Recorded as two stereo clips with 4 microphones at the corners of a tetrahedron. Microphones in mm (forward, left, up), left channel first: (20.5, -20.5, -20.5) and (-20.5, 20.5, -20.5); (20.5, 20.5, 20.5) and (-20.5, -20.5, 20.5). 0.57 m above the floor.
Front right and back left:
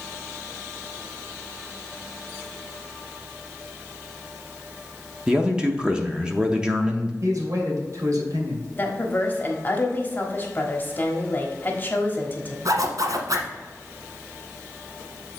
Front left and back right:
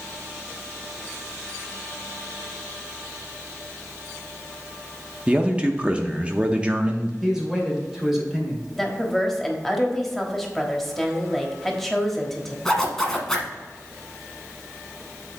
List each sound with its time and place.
5.3 s a man speaking: 170° right, 0.8 m
7.2 s a man speaking: 145° left, 2.5 m
8.8 s a woman speaking: 40° right, 1.3 m
12.7 s a zipper: 125° left, 1.2 m